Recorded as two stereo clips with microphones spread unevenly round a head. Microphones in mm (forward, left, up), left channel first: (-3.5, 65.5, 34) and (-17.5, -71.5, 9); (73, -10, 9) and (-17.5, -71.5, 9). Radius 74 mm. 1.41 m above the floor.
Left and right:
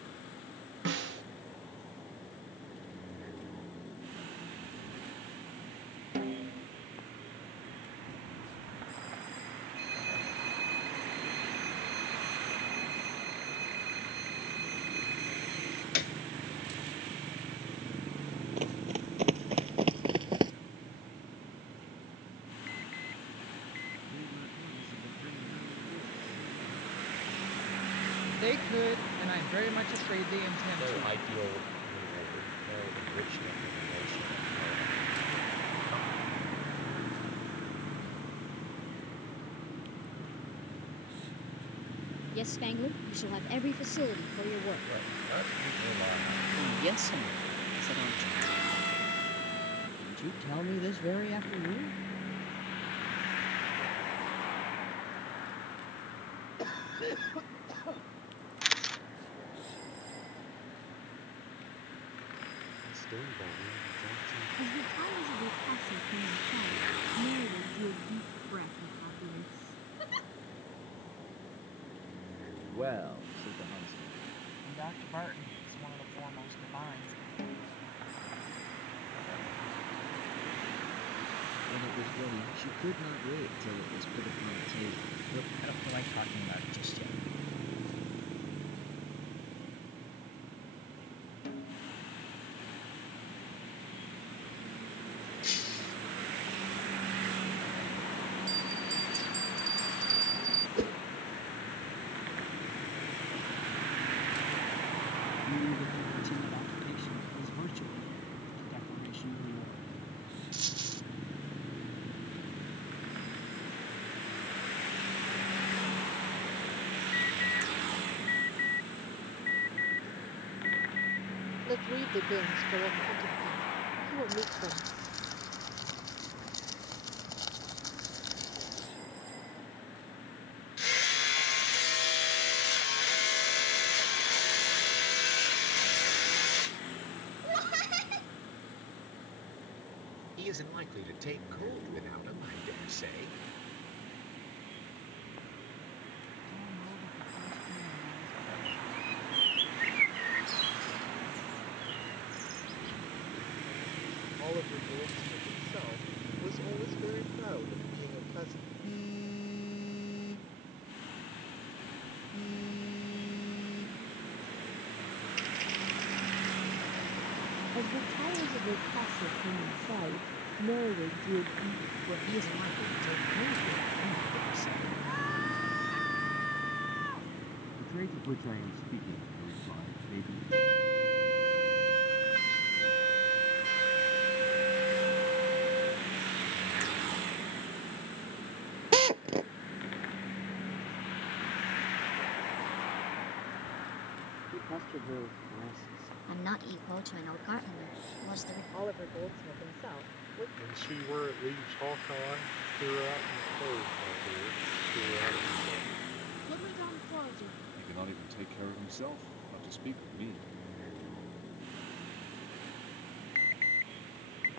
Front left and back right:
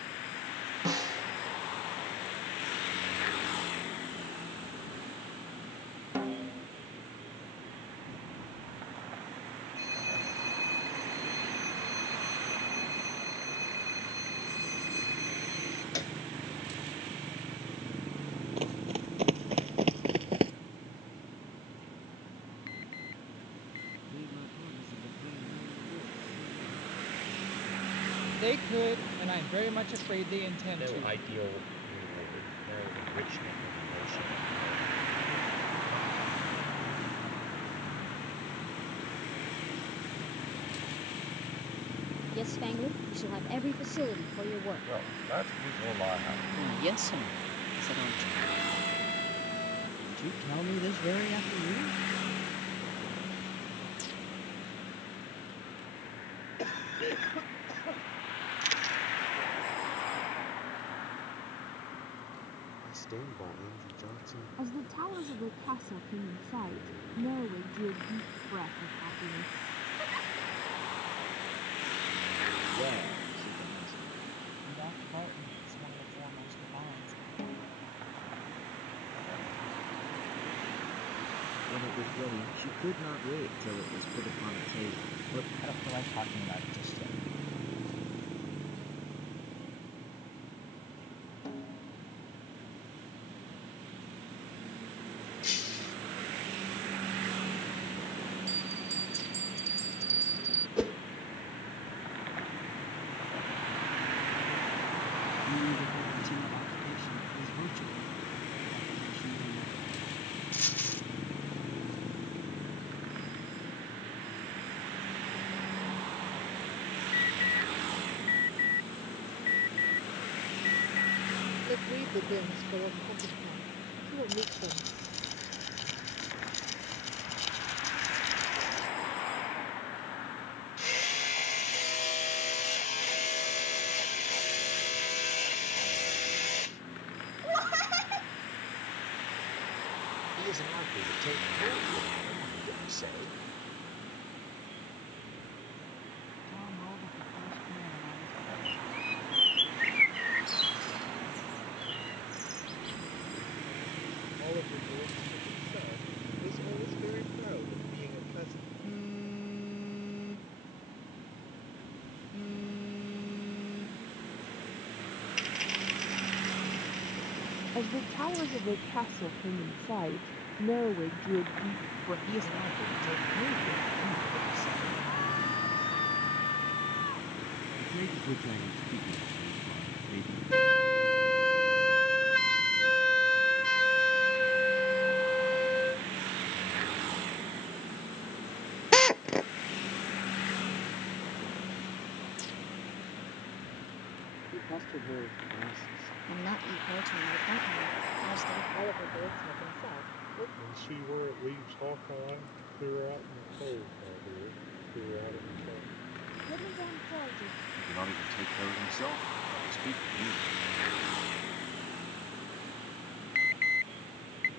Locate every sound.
0.8 s a snare drum: 90° right
6.2 s a snare drum: 90° right
9.8 s a phone ringing: 85° right
15.9 s a piano: 100° left
18.6 s running footsteps: 135° right; by 20.5 s 160° right
22.7 s an alarm: 10° right
24.1 s a man speaking: 115° right
28.4 s a woman speaking: 115° right
30.7 s a man speaking: 145° right
42.3 s a woman speaking: 125° left
44.9 s a man speaking: 80° right
46.5 s a woman speaking: 135° right
48.4 s a trumpet: 65° left
50.0 s a man speaking: 30° left
56.6 s a cough: 20° left
58.6 s a camera shutter: 170° left
62.8 s a man speaking: 25° right
64.6 s a woman speaking: 100° right
70.0 s a giggle: 130° left
72.7 s a man speaking: 170° right
74.6 s a woman speaking: 160° left
77.4 s a snare drum: 65° left
81.7 s a man speaking: 75° right
85.6 s a man speaking: 105° left
91.5 s a snare drum: 100° left
95.4 s breaking glass: 55° left
98.5 s a bell: 125° right
100.8 s a whoosh: 65° right
105.5 s a man speaking: 35° left
110.5 s a dropped coin: 35° right
117.1 s an alarm: 15° left
121.7 s a woman speaking: 160° right
124.3 s crumpling: 20° left
130.8 s hammering: 80° left
137.4 s laughter: 80° right
140.4 s a man speaking: 95° right
146.4 s a woman speaking: 40° right
148.7 s a bird: 65° right
154.4 s a woman speaking: 160° right
158.8 s a phone buzzing: 110° left
165.4 s a dropped coin: 60° right
167.8 s a woman speaking: 40° right
172.3 s a man speaking: 85° left
175.0 s a scream: 5° right
177.8 s a man speaking: 15° left
180.5 s a flute: 50° right
188.9 s a drill: 50° right
194.5 s a man speaking: 10° right
196.3 s a woman speaking: 80° left
198.7 s a woman speaking: 5° right
200.6 s a man speaking: 175° left
206.5 s a woman speaking: 80° left
207.8 s a man speaking: 45° right
213.3 s an alarm: 15° left